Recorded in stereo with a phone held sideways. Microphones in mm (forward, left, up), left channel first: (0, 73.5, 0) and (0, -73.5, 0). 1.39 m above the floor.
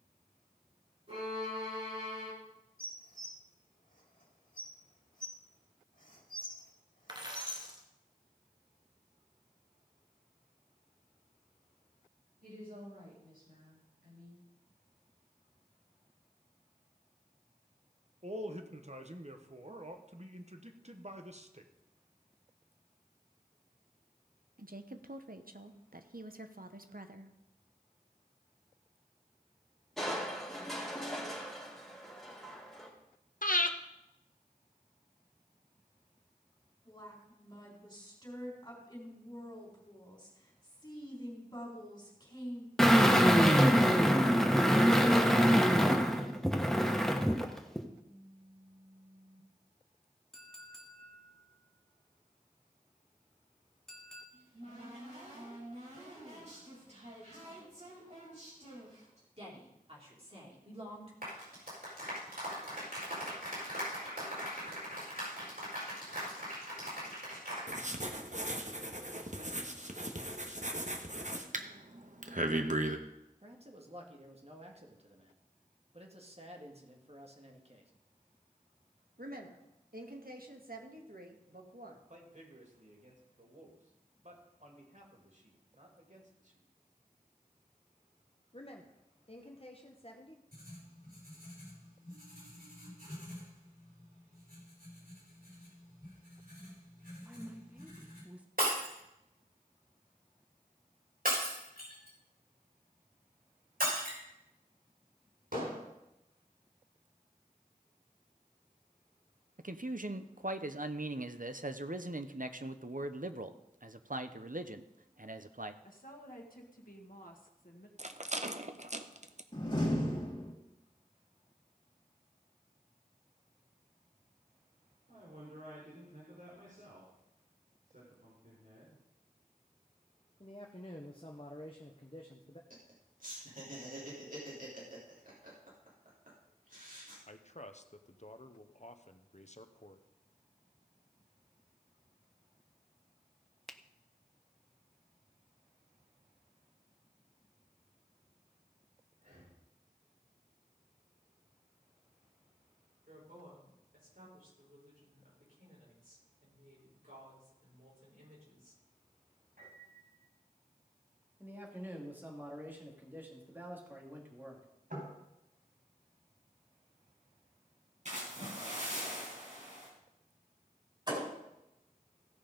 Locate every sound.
1.1 s a violin: 45° right (ahead or behind), 4 m
2.8 s dishes clattering: 65° left (ahead or behind), 2 m
7.1 s a dropped coin: 30° right (ahead or behind), 1.7 m
12.4 s a woman speaking: 85° right, 6 m
18.2 s a man speaking: 50° right (ahead or behind), 1.0 m
24.6 s a woman speaking: 80° right, 0.9 m
30.0 s crushing: centre (ahead or behind), 3 m
33.4 s breathing: 70° left (ahead or behind), 0.8 m
36.9 s a woman speaking: 30° left (ahead or behind), 4 m
42.8 s a drill: 5° left (ahead or behind), 1.1 m
48.0 s a phone buzzing: 80° right, 7 m
50.3 s a clink: 5° left (ahead or behind), 1.8 m
54.3 s a cupboard door: 55° right (ahead or behind), 5.5 m
59.4 s a woman speaking: 40° right (ahead or behind), 3 m
61.2 s a clap: 85° right, 5 m
67.7 s writing: 55° right (ahead or behind), 1.2 m
71.5 s breathing: 60° right (ahead or behind), 0.9 m
73.4 s a man speaking: 45° right (ahead or behind), 1.7 m
79.2 s a woman speaking: 85° right, 1.6 m
82.1 s a man speaking: 55° right (ahead or behind), 2.5 m
88.5 s a woman speaking: 40° left (ahead or behind), 0.9 m
90.5 s writing: 85° right, 5 m
97.2 s a woman speaking: 10° right (ahead or behind), 1.1 m
98.6 s breaking glass: 85° right, 4 m
105.5 s hammering: 80° right, 6 m
109.6 s a man speaking: 65° right (ahead or behind), 0.7 m
115.8 s a woman speaking: 70° left (ahead or behind), 1.4 m
118.0 s a rattle: 50° right (ahead or behind), 0.6 m
119.5 s a door slam: 35° left (ahead or behind), 1.9 m
125.1 s a man speaking: 65° right (ahead or behind), 4 m
130.4 s a man speaking: 35° left (ahead or behind), 0.9 m
132.7 s laughter: 70° right (ahead or behind), 3 m
137.3 s a man speaking: 50° left (ahead or behind), 0.8 m
143.7 s a finger snap: 5° left (ahead or behind), 0.6 m
149.2 s breathing: 75° right (ahead or behind), 6 m
153.1 s a woman speaking: 75° right (ahead or behind), 6 m
159.6 s a piano: 85° right, 7.5 m
161.4 s a man speaking: 15° right (ahead or behind), 2 m
164.9 s knocking: 75° right (ahead or behind), 4.5 m
168.1 s a splash: 55° right (ahead or behind), 4 m
171.1 s a thud: 30° right (ahead or behind), 4 m